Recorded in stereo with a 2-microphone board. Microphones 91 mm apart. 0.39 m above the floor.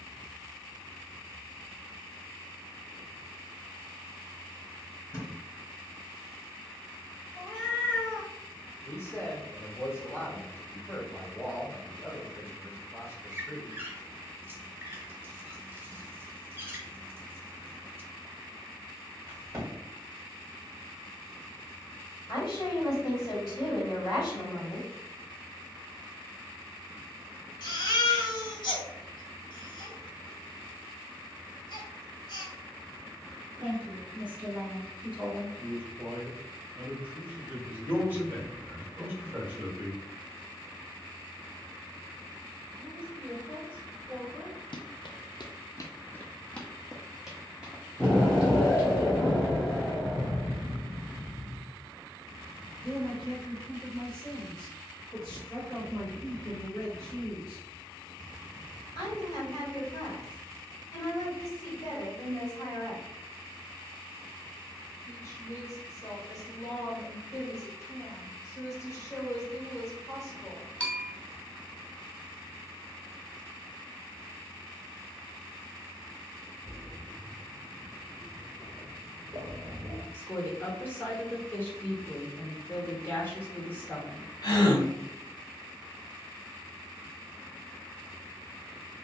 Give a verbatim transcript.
He said in a voice loud enough to be heard by Wall and the other prisoners across the street, I'm sure you must think so too in your rational moment. Thank you, Mister Leonard, he told him. He was quiet, unobtrusive, as though he was a baby, and most affectionately, "You was different, Gilbert." Then I can't repent of my sins, but struck off my feet in the red shoes. I'm to have happier class, and I like this seat better than those higher up. Each makes itself as long and thin as it can, so as to show as little as possible. Score the upper side of the fish deeply and fill the gashes with the stuffing.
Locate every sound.
5.1 s a thud: 30° left (ahead or behind), 1.0 m
7.3 s a cat meowing: 10° left (ahead or behind), 1.6 m
8.8 s a man speaking: 20° left (ahead or behind), 0.8 m
13.3 s a squeak: 25° right (ahead or behind), 0.5 m
19.3 s a crack: 30° right (ahead or behind), 1.4 m
22.3 s a woman speaking: 45° left (ahead or behind), 1.9 m
27.6 s a baby crying: 55° left (ahead or behind), 1.6 m
33.6 s a woman speaking: 15° right (ahead or behind), 0.9 m
35.6 s a man speaking: 20° right (ahead or behind), 1.1 m
37.9 s a man speaking: 20° right (ahead or behind), 1.4 m
42.8 s a woman speaking: 20° left (ahead or behind), 1.4 m
44.7 s running footsteps: 65° left (ahead or behind), 0.8 m; by 48.9 s 20° right (ahead or behind), 1.9 m
48.0 s an explosion: 15° left (ahead or behind), 1.1 m
52.8 s a man speaking: 40° left (ahead or behind), 1.9 m
59.0 s a woman speaking: 45° left (ahead or behind), 1.8 m
65.1 s a woman speaking: 35° left (ahead or behind), 1.0 m
70.8 s a bell: 15° left (ahead or behind), 0.7 m
76.6 s a splash: 45° right (ahead or behind), 0.8 m
80.1 s a woman speaking: 20° left (ahead or behind), 0.9 m
84.4 s a gasp: 50° left (ahead or behind), 1.1 m